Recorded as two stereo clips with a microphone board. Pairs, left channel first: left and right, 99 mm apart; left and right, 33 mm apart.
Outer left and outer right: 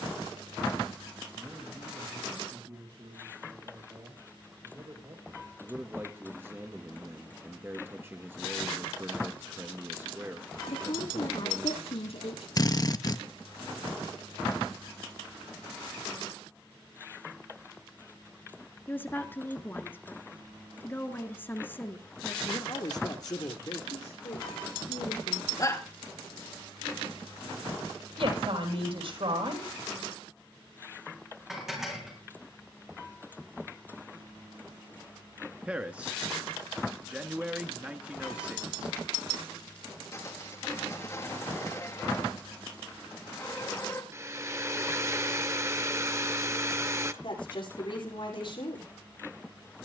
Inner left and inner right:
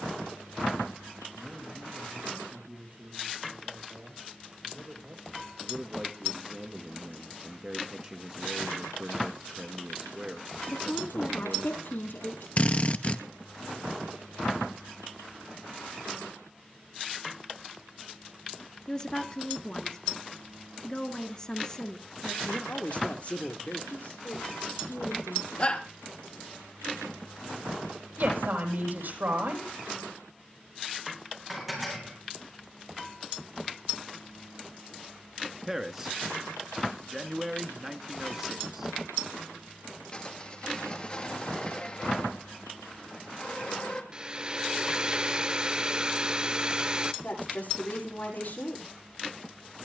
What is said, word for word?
I would have liked to have expanded in him, and Gary pitching his way would bring out Trendy a square. He was about to leave once, to go away to some city. I always thought civil business. Ah! Next time means it's try. Paris, January nineteen oh six. That's just the reason why they shoot.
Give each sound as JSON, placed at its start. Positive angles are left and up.
{"t": 1.3, "sound": "a man speaking", "side_deg": -40, "distance_m": 3.0}
{"t": 5.6, "sound": "a man speaking", "side_deg": -20, "distance_m": 2.0}
{"t": 10.7, "sound": "a woman speaking", "side_deg": 70, "distance_m": 3.5}
{"t": 12.6, "sound": "a drill", "side_deg": 40, "distance_m": 0.8}
{"t": 18.9, "sound": "a woman speaking", "side_deg": 20, "distance_m": 1.4}
{"t": 22.4, "sound": "a man speaking", "side_deg": 45, "distance_m": 1.5}
{"t": 23.9, "sound": "a woman speaking", "side_deg": 65, "distance_m": 3.5}
{"t": 25.6, "sound": "a shout", "side_deg": 35, "distance_m": 2.5}
{"t": 28.2, "sound": "a woman speaking", "side_deg": -70, "distance_m": 5.0}
{"t": 31.5, "sound": "dishes clattering", "side_deg": -5, "distance_m": 5.0}
{"t": 35.6, "sound": "a man speaking", "side_deg": -10, "distance_m": 1.2}
{"t": 40.1, "sound": "sawing", "side_deg": 30, "distance_m": 2.0}
{"t": 44.1, "sound": "a hair dryer", "side_deg": -30, "distance_m": 0.8}
{"t": 47.2, "sound": "a woman speaking", "side_deg": 55, "distance_m": 9.0}